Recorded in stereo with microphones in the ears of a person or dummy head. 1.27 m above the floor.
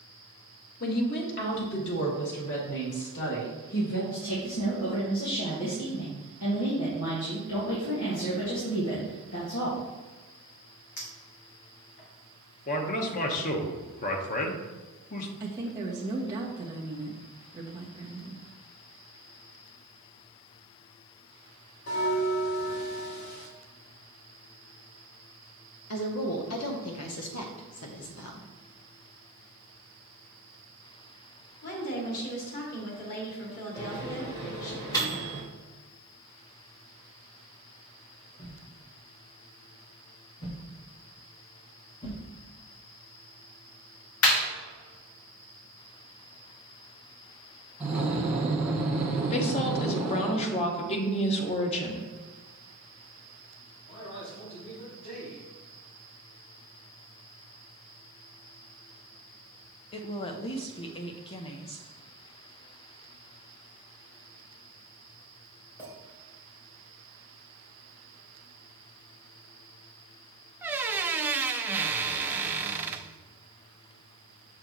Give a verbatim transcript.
When he went out of the door of Mister Redmayne's study, you better take this note over to Missus Shadd this evening. And leave it, mind you. Don't wait for an answer, but just leave it. That's all. Why, bless my soul, cried Fred. Who's... I think there is no doubt that I mean it, replied Brandon. As a rule, I don't think I suspect, said Isabel. One day when she was talking with the lady from Philadelphia, she... Basalt is a brownish rock of igneous origin. My eyes want to be with Dave. It will at least be eight guineas.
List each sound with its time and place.
0.8 s a woman speaking: 50° left (ahead or behind), 1.7 m; by 4.0 s 65° left (ahead or behind), 4.5 m
4.1 s a woman speaking: 70° left (ahead or behind), 1.9 m
11.0 s a clink: 55° left (ahead or behind), 1.9 m
12.7 s a man speaking: 45° left (ahead or behind), 1.2 m
15.4 s a woman speaking: 15° right (ahead or behind), 1.2 m
21.9 s a bell: 45° left (ahead or behind), 1.0 m
25.9 s a woman speaking: 75° left (ahead or behind), 1.1 m
31.6 s a woman speaking: 50° left (ahead or behind), 2.5 m
33.8 s a microwave: 20° left (ahead or behind), 2.5 m
38.4 s a whoosh: 30° left (ahead or behind), 1.6 m
44.2 s a clap: 85° left, 3.5 m
47.8 s breathing: 5° right (ahead or behind), 1.2 m
49.3 s a woman speaking: 35° left (ahead or behind), 1.1 m
53.9 s a man speaking: 60° left (ahead or behind), 3 m
59.9 s a woman speaking: 30° left (ahead or behind), 0.7 m
65.8 s a clink: 15° left (ahead or behind), 3 m
70.6 s a squeak: 15° right (ahead or behind), 0.5 m